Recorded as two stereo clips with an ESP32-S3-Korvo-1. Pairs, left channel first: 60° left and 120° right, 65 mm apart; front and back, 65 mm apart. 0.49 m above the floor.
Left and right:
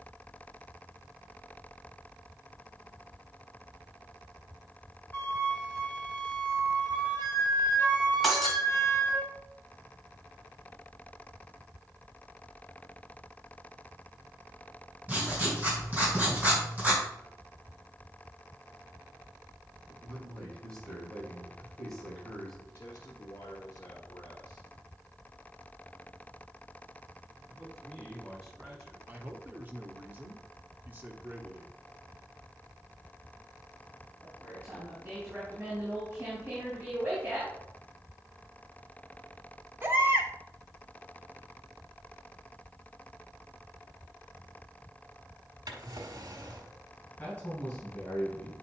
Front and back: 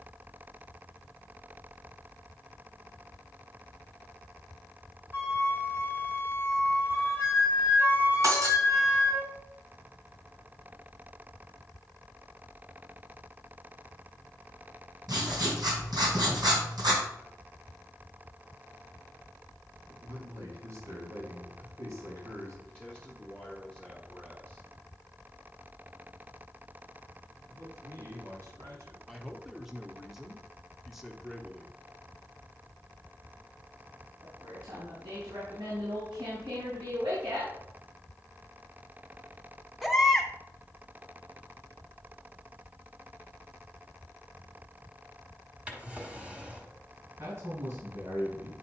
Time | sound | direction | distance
5.1 | a flute | 35° left | 1.4 m
8.2 | breaking glass | 150° left | 1.5 m
15.1 | writing | 170° left | 3.5 m
19.9 | a man speaking | 140° left | 3 m
22.6 | a man speaking | 80° left | 1.1 m
27.5 | a man speaking | 155° left | 3 m
29.1 | a man speaking | 95° right | 0.8 m
34.2 | a woman speaking | 170° left | 3 m
39.8 | a baby crying | 90° right | 0.9 m
45.7 | a drawer | 105° right | 1.1 m
47.2 | a man speaking | 140° left | 3.5 m